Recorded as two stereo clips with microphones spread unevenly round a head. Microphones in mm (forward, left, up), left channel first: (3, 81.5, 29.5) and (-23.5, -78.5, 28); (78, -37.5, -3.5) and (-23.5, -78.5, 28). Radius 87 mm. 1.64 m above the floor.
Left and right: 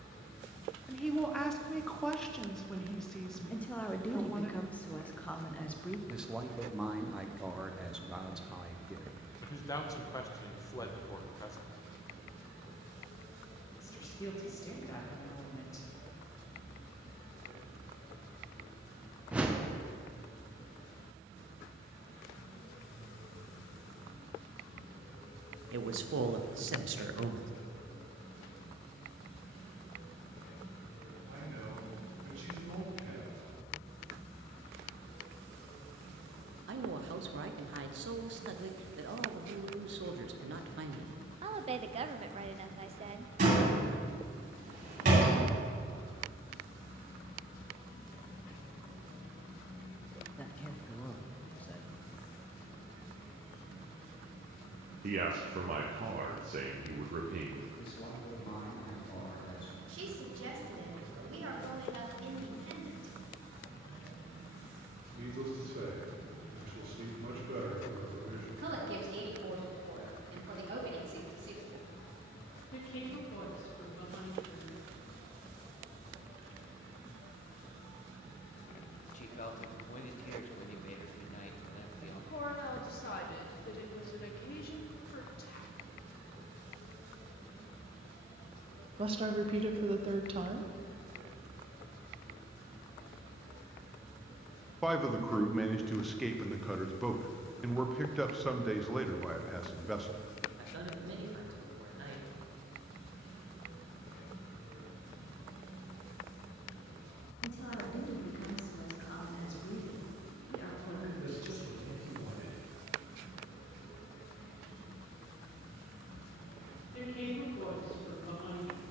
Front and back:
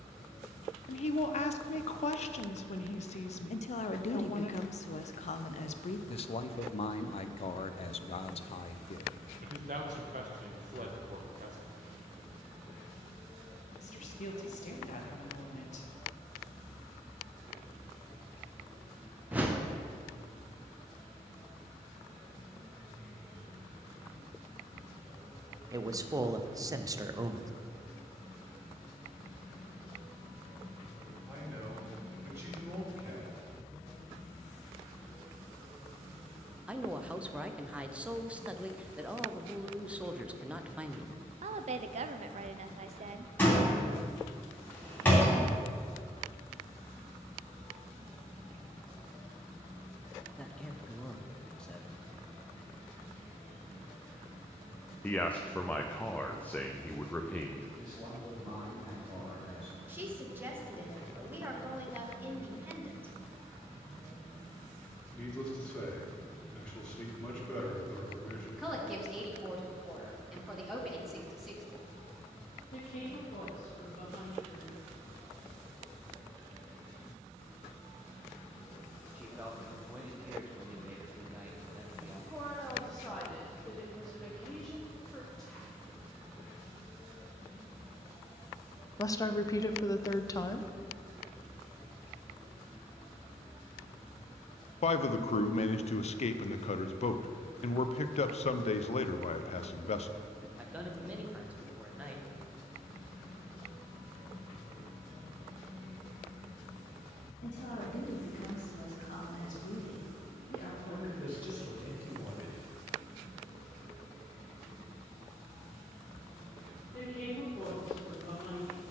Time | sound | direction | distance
0.9 | a woman speaking | 5° right | 0.6 m
3.5 | a woman speaking | straight ahead | 0.6 m
6.1 | a man speaking | 15° right | 0.5 m
9.4 | a man speaking | 150° left | 0.9 m
13.8 | a woman speaking | 10° left | 1.4 m
19.3 | a whoosh | straight behind | 0.6 m
25.7 | a man speaking | 95° right | 0.8 m
31.3 | a man speaking | 90° right | 3 m
36.7 | a woman speaking | 80° right | 0.8 m
41.4 | a woman speaking | 155° right | 0.5 m
43.4 | a door slam | 55° right | 3.5 m
50.4 | a man speaking | 145° left | 0.5 m
55.0 | a man speaking | 55° right | 0.6 m
57.8 | a man speaking | 125° left | 2.5 m
59.9 | a woman speaking | 90° right | 1.8 m
65.1 | a man speaking | 60° right | 3 m
68.6 | a woman speaking | 70° right | 2.5 m
72.7 | a woman speaking | 60° left | 2.5 m
79.1 | a man speaking | 125° left | 0.9 m
82.3 | a woman speaking | 115° left | 1.2 m
89.0 | a woman speaking | 45° right | 0.7 m
94.8 | a man speaking | 10° right | 0.6 m
100.6 | a man speaking | 85° right | 1.4 m
107.4 | a woman speaking | 55° left | 2 m
110.9 | a man speaking | 85° right | 1.6 m
116.9 | a woman speaking | 110° left | 3 m